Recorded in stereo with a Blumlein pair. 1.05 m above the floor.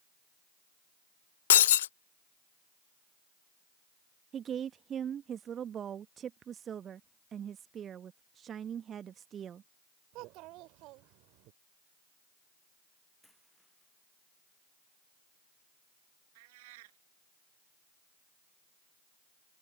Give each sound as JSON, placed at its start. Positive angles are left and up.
{"t": 1.5, "sound": "breaking glass", "azimuth_deg": 60}
{"t": 4.3, "sound": "a woman speaking", "azimuth_deg": -25}
{"t": 10.1, "sound": "a child speaking", "azimuth_deg": -40}
{"t": 13.2, "sound": "a dropped coin", "azimuth_deg": 5}
{"t": 16.4, "sound": "a cat meowing", "azimuth_deg": -50}